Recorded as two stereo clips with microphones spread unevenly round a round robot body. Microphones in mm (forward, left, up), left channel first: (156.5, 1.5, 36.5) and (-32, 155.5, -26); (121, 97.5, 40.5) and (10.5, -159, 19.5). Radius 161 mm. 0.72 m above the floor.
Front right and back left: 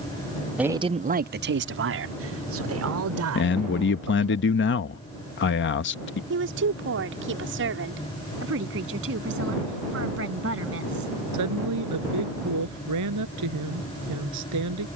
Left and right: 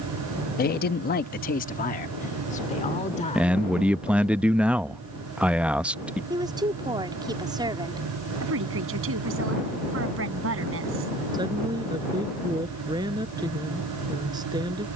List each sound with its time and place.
0.6 s a man speaking: 90° left; by 4.3 s 140° left
3.4 s a man speaking: 40° right
6.3 s a woman speaking: 170° left
8.4 s a woman speaking: 165° right
11.3 s a woman speaking: 170° left